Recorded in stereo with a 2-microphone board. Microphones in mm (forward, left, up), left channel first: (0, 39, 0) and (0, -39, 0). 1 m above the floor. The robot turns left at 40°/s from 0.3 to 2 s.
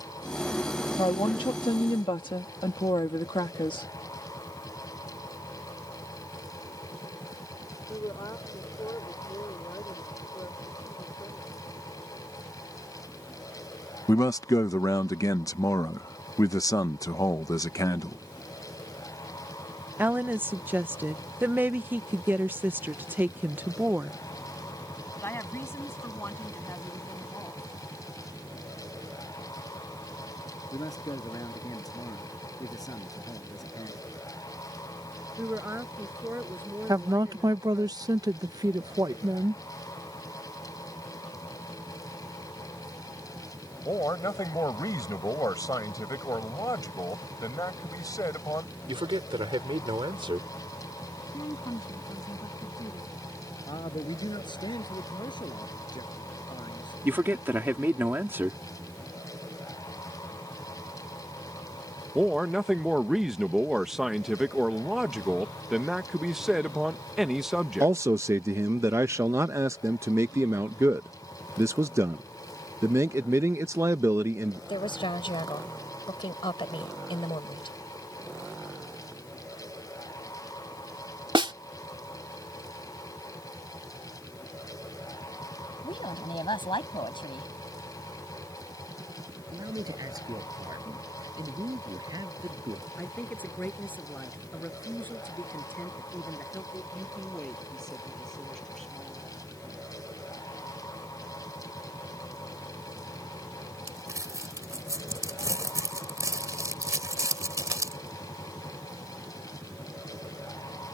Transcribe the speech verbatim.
Fry one chopped onion in butter and pour over the crackers. We must go the round again tomorrow, with the sun to hold as a candle. Ellen had suggested that maybe he could get her sister to take him to war. But I have reasons for wanting to have you involved. We must go the round again tomorrow, with the sun to hold as a candle. We were asked before it was more. Have not my brothers scented the feet of white men? Or nothing more reasonable or scientific or logical than that can be said upon... You forget that I have made no answer. Ah, but we do not stand to the commercial object. You forget that I have made no answer. Or nothing more reasonable or scientific or logical than that could be said upon any subject. Also say to him that I shall not ask them to make the amount good. This was done. The mink admitting its liability in... There was John Giago looking up at me in the moonlight. We don't any of us like poetry. Allow me to ask you a pardon. Indeed, you have the good. I think it's a greatness of life, a refusal to be content with even the healthy... You can wait, he said with a sinister smile.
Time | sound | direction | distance
1.0 | a woman speaking | 110° left | ?
7.9 | a woman speaking | 50° left (ahead or behind) | ?
14.1 | a man speaking | 45° left (ahead or behind) | ?
20.0 | a woman speaking | 25° right (ahead or behind) | ?
25.2 | a woman speaking | 30° left (ahead or behind) | ?
30.7 | a man speaking | 50° left (ahead or behind) | ?
35.4 | a woman speaking | 30° right (ahead or behind) | ?
36.9 | a woman speaking | 50° right (ahead or behind) | ?
43.9 | a man speaking | 45° left (ahead or behind) | ?
48.9 | a man speaking | 85° right | ?
51.3 | a woman speaking | 45° left (ahead or behind) | ?
53.7 | a man speaking | 65° left (ahead or behind) | ?
57.0 | a man speaking | 25° right (ahead or behind) | ?
62.1 | a man speaking | 5° right (ahead or behind) | ?
67.8 | a man speaking | 35° right (ahead or behind) | ?
74.7 | a woman speaking | 80° left | ?
81.3 | a snare drum | 80° right | ?
85.8 | a woman speaking | 75° left (ahead or behind) | ?
89.5 | a man speaking | 50° right (ahead or behind) | ?
93.0 | a man speaking | 20° left (ahead or behind) | ?
96.9 | a woman speaking | 10° left (ahead or behind) | ?
103.9 | crumpling | 40° right (ahead or behind) | ?